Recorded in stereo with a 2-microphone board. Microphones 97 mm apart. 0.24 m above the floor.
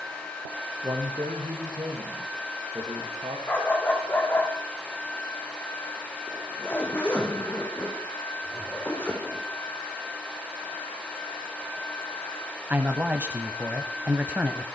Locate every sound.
0.8 s a man speaking: 40° right (ahead or behind), 6 m; by 3.4 s 45° right (ahead or behind), 9 m
3.5 s a dog barking: 25° left (ahead or behind), 6.5 m
6.3 s a zipper: 20° left (ahead or behind), 6.5 m
12.7 s a man speaking: 15° right (ahead or behind), 1.4 m